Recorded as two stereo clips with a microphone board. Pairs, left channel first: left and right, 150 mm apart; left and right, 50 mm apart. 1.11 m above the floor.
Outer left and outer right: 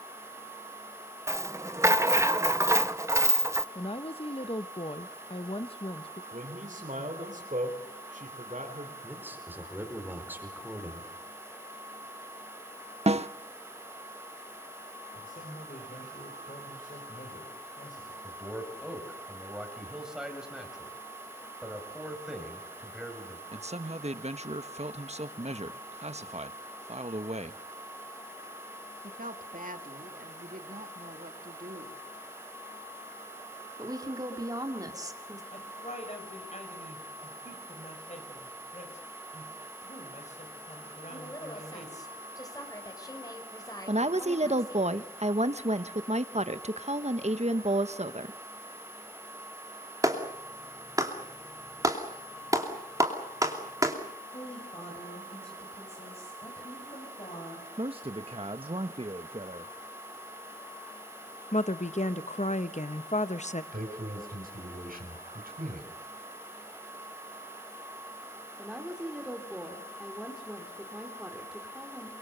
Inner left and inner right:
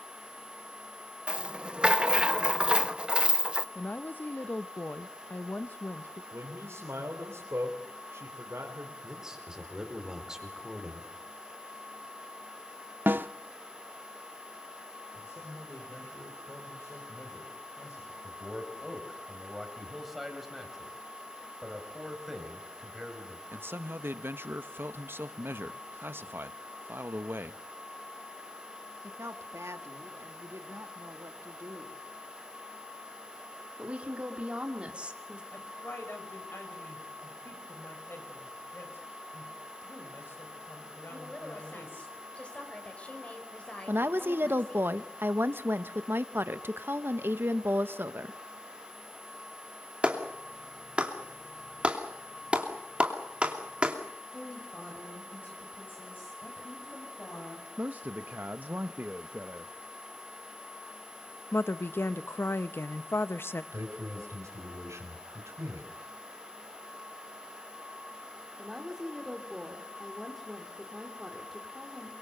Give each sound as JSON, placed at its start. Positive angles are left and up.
{"t": 1.3, "sound": "a rattle", "side_deg": -20, "distance_m": 1.0}
{"t": 3.8, "sound": "a woman speaking", "side_deg": 40, "distance_m": 0.7}
{"t": 6.3, "sound": "a man speaking", "side_deg": -55, "distance_m": 3.5}
{"t": 9.0, "sound": "a man speaking", "side_deg": -15, "distance_m": 4.5}
{"t": 13.1, "sound": "a snare drum", "side_deg": -45, "distance_m": 0.8}
{"t": 15.1, "sound": "a man speaking", "side_deg": 65, "distance_m": 5.0}
{"t": 18.2, "sound": "a man speaking", "side_deg": -5, "distance_m": 5.0}
{"t": 23.5, "sound": "a man speaking", "side_deg": -45, "distance_m": 1.3}
{"t": 29.0, "sound": "a woman speaking", "side_deg": -65, "distance_m": 2.5}
{"t": 33.8, "sound": "a woman speaking", "side_deg": -25, "distance_m": 2.5}
{"t": 35.5, "sound": "a woman speaking", "side_deg": 50, "distance_m": 6.5}
{"t": 41.1, "sound": "a woman speaking", "side_deg": 25, "distance_m": 5.5}
{"t": 43.9, "sound": "a woman speaking", "side_deg": -50, "distance_m": 1.2}
{"t": 50.0, "sound": "a clap", "side_deg": -25, "distance_m": 3.0}
{"t": 54.3, "sound": "a woman speaking", "side_deg": 40, "distance_m": 5.5}
{"t": 57.8, "sound": "a man speaking", "side_deg": -40, "distance_m": 0.8}
{"t": 61.5, "sound": "a woman speaking", "side_deg": 50, "distance_m": 0.9}
{"t": 63.7, "sound": "a man speaking", "side_deg": -75, "distance_m": 5.5}
{"t": 68.6, "sound": "a woman speaking", "side_deg": -5, "distance_m": 3.0}